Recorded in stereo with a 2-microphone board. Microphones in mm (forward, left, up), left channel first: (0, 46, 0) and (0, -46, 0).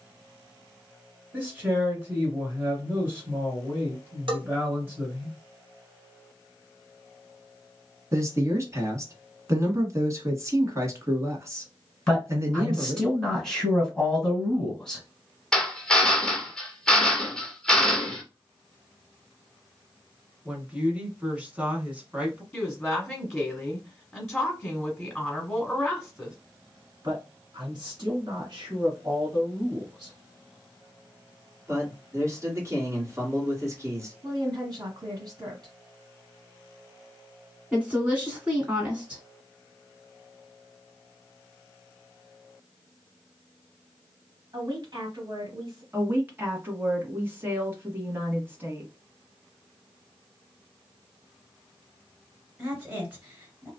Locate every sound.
1.3 s a man speaking: 20° right (ahead or behind), 2 m
4.3 s a bell: 65° right (ahead or behind), 0.9 m
8.1 s a man speaking: 30° right (ahead or behind), 1.3 m
12.1 s a man speaking: 5° left (ahead or behind), 2 m
15.5 s a drill: 5° left (ahead or behind), 1.3 m
20.4 s a woman speaking: 15° right (ahead or behind), 1.1 m
22.5 s a woman speaking: 5° left (ahead or behind), 1.5 m
27.0 s a man speaking: 45° right (ahead or behind), 1.7 m
31.7 s a man speaking: 35° right (ahead or behind), 1.9 m
34.2 s a woman speaking: 45° right (ahead or behind), 2.5 m
37.7 s a woman speaking: 15° right (ahead or behind), 2 m
44.5 s a woman speaking: 45° right (ahead or behind), 2 m
45.9 s a woman speaking: 25° right (ahead or behind), 1.4 m
52.6 s a woman speaking: 20° right (ahead or behind), 2 m